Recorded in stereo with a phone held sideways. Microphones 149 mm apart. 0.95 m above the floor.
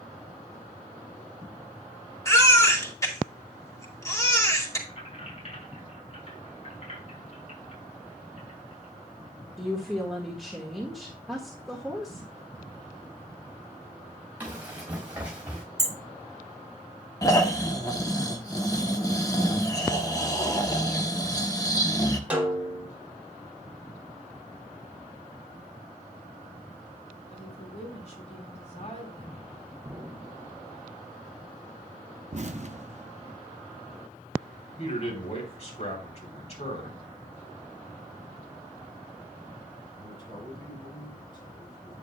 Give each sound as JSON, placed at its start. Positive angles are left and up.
{"t": 2.2, "sound": "a baby crying", "side_deg": 20, "distance_m": 1.9}
{"t": 4.9, "sound": "keys jangling", "side_deg": 45, "distance_m": 4.5}
{"t": 9.6, "sound": "a woman speaking", "side_deg": 0, "distance_m": 1.3}
{"t": 14.4, "sound": "running footsteps", "side_deg": -15, "distance_m": 5.0}
{"t": 15.8, "sound": "hammering", "side_deg": -25, "distance_m": 2.5}
{"t": 17.2, "sound": "snoring", "side_deg": 25, "distance_m": 0.8}
{"t": 22.3, "sound": "a snare drum", "side_deg": -10, "distance_m": 3.0}
{"t": 27.3, "sound": "a woman speaking", "side_deg": 50, "distance_m": 3.5}
{"t": 29.9, "sound": "an explosion", "side_deg": -30, "distance_m": 1.9}
{"t": 32.3, "sound": "an explosion", "side_deg": -50, "distance_m": 0.6}
{"t": 34.8, "sound": "a man speaking", "side_deg": 45, "distance_m": 3.0}
{"t": 39.9, "sound": "a man speaking", "side_deg": 30, "distance_m": 5.0}